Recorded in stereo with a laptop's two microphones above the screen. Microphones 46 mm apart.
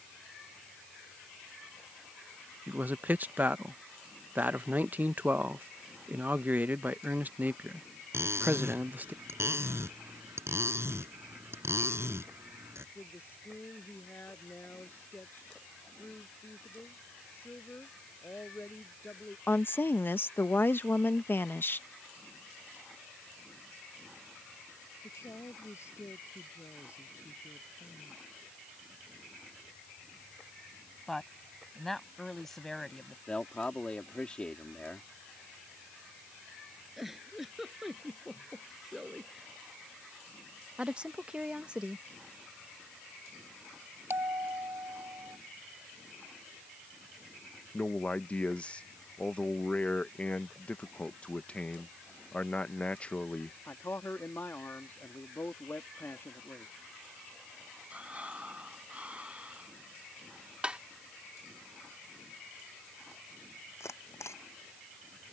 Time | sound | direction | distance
2.7 | a man speaking | 40° right (ahead or behind) | ?
8.1 | cutlery clinking | 65° right (ahead or behind) | ?
12.9 | a woman speaking | 45° left (ahead or behind) | ?
19.5 | a woman speaking | 50° left (ahead or behind) | ?
25.0 | a woman speaking | 75° left (ahead or behind) | ?
31.1 | a woman speaking | 5° left (ahead or behind) | ?
33.3 | a man speaking | 25° left (ahead or behind) | ?
37.0 | a giggle | 5° right (ahead or behind) | ?
40.8 | a woman speaking | 20° right (ahead or behind) | ?
44.1 | a bell | 70° right (ahead or behind) | ?
47.7 | a man speaking | 25° left (ahead or behind) | ?
53.7 | a man speaking | 55° left (ahead or behind) | ?
57.9 | breathing | 25° right (ahead or behind) | ?
60.6 | tapping | 25° right (ahead or behind) | ?
63.8 | a camera shutter | 80° left | ?